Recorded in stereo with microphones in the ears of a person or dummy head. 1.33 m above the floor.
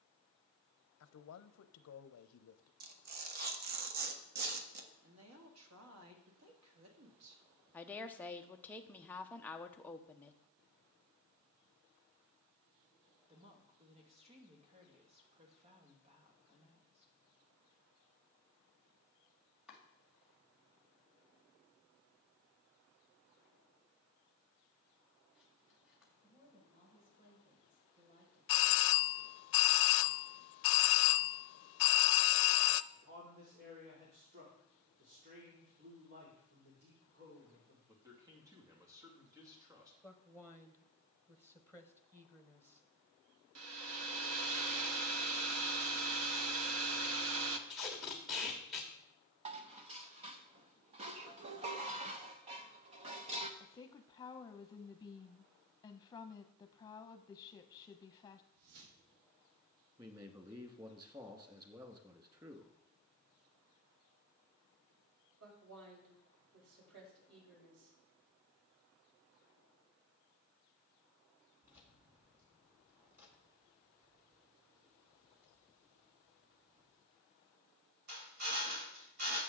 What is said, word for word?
After one foot to go away, he lifted. And they all tried, but they couldn't. I dare say it would take me half an hour to open it. The monk, with an extremely courteous, profound bow, announced, more than all his playmates, he liked to upon this area had struck the strange blue light from the deep cove of the... But there came to him a certain distrust. Buck whined with suppressed eagerness. A sacred power was in the beam, and from it the prow of the ship should be fashioned. We may believe what is false as well as what is true. Buck whined with suppressed eagerness.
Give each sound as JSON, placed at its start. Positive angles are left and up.
{"t": 1.0, "sound": "a man speaking", "side_deg": 75, "distance_m": 0.7}
{"t": 2.8, "sound": "tearing paper", "side_deg": -45, "distance_m": 1.2}
{"t": 5.0, "sound": "a woman speaking", "side_deg": -85, "distance_m": 2.0}
{"t": 7.7, "sound": "a woman speaking", "side_deg": 10, "distance_m": 0.7}
{"t": 13.3, "sound": "a woman speaking", "side_deg": -30, "distance_m": 2.0}
{"t": 19.7, "sound": "chopping", "side_deg": -5, "distance_m": 2.0}
{"t": 26.2, "sound": "a woman speaking", "side_deg": -25, "distance_m": 5.0}
{"t": 28.5, "sound": "a doorbell", "side_deg": 65, "distance_m": 0.5}
{"t": 32.9, "sound": "a man speaking", "side_deg": -50, "distance_m": 4.5}
{"t": 37.9, "sound": "a man speaking", "side_deg": -15, "distance_m": 2.0}
{"t": 40.0, "sound": "a woman speaking", "side_deg": -15, "distance_m": 0.8}
{"t": 43.5, "sound": "a hair dryer", "side_deg": -70, "distance_m": 1.0}
{"t": 47.7, "sound": "tape being pulled", "side_deg": 0, "distance_m": 1.3}
{"t": 49.5, "sound": "dishes clattering", "side_deg": -25, "distance_m": 0.6}
{"t": 53.6, "sound": "a woman speaking", "side_deg": 20, "distance_m": 0.6}
{"t": 58.5, "sound": "a whoosh", "side_deg": -70, "distance_m": 1.3}
{"t": 60.0, "sound": "a man speaking", "side_deg": -25, "distance_m": 1.6}
{"t": 65.4, "sound": "a woman speaking", "side_deg": -85, "distance_m": 6.5}
{"t": 71.6, "sound": "keys jangling", "side_deg": -10, "distance_m": 1.7}
{"t": 78.1, "sound": "a drill", "side_deg": -50, "distance_m": 3.5}